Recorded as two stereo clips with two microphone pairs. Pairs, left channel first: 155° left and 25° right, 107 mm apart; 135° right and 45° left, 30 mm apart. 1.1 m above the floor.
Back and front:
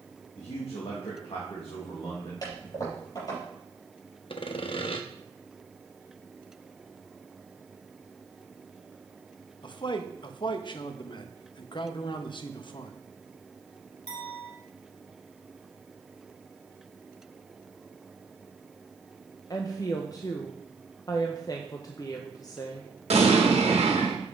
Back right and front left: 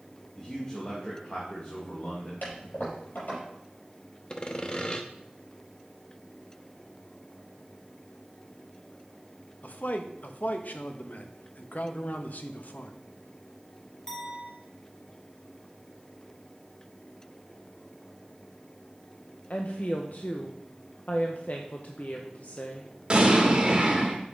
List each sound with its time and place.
0.4 s a man speaking: 150° left, 1.8 m; by 2.3 s 170° right, 2 m
2.4 s a toilet flushing: 155° right, 5 m
4.3 s sawing: 170° left, 0.7 m
9.6 s a man speaking: 165° right, 0.8 m
14.1 s a clink: 155° left, 2 m
19.5 s a woman speaking: 160° right, 0.7 m
23.1 s an explosion: 15° right, 1.4 m